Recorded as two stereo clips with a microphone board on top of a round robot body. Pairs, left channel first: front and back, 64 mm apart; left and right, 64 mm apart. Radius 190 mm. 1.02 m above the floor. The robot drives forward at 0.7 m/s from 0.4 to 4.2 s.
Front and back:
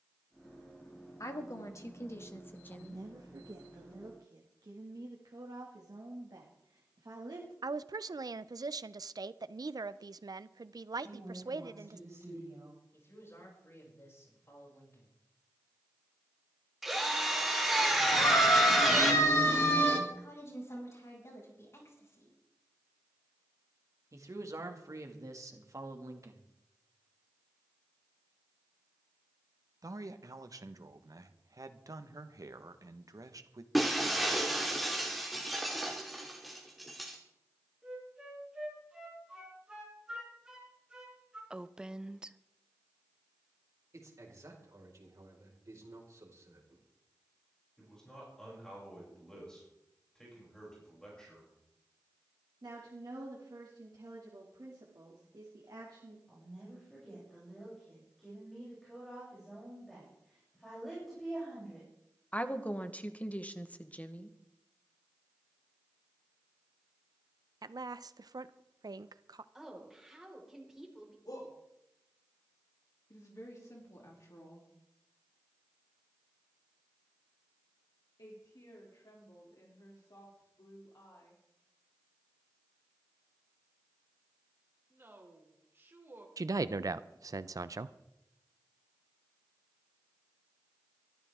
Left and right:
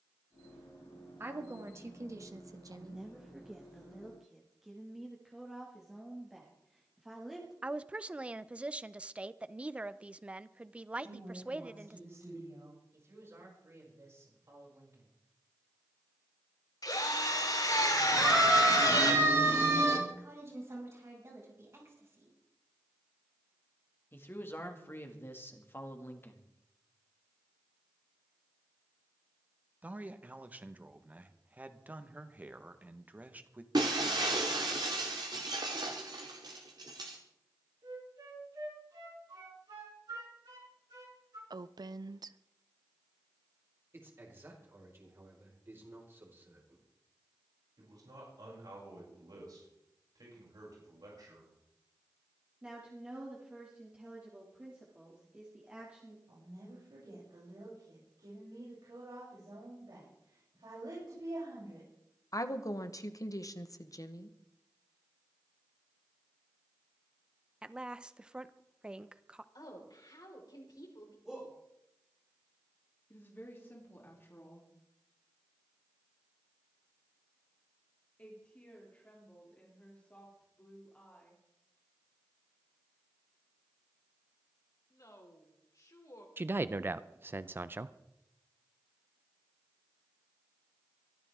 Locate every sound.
1.2 s a woman speaking: 35° right, 2 m; by 3.1 s 70° right, 1.3 m
2.7 s a woman speaking: 165° right, 1.1 m; by 7.5 s 175° right, 2 m
7.6 s a woman speaking: 160° right, 0.6 m
11.0 s a woman speaking: 140° right, 9 m
12.9 s a man speaking: 45° right, 7 m
16.8 s a drill: 90° left, 7.5 m
18.1 s a siren: 10° right, 3 m; by 20.0 s 55° right, 3 m
20.1 s a woman speaking: 40° right, 6.5 m
24.1 s a man speaking: 145° left, 2 m
29.8 s a man speaking: 155° right, 1.4 m
33.7 s breaking glass: 90° right, 0.8 m
37.8 s a flute: 100° right, 5 m
41.5 s a woman speaking: 100° right, 0.7 m
43.9 s a man speaking: 140° right, 5 m
47.8 s a man speaking: 80° right, 7 m
52.6 s a woman speaking: 160° right, 2.5 m
56.3 s a woman speaking: 85° right, 7.5 m
62.3 s a woman speaking: 70° left, 1.3 m
67.6 s a woman speaking: 165° right, 0.7 m
69.5 s a woman speaking: 95° left, 5 m
71.2 s a shout: straight ahead, 7 m
73.1 s a woman speaking: 35° left, 3 m
78.2 s a woman speaking: 25° left, 3 m
84.9 s a woman speaking: 130° left, 3 m
86.4 s a man speaking: 145° right, 0.5 m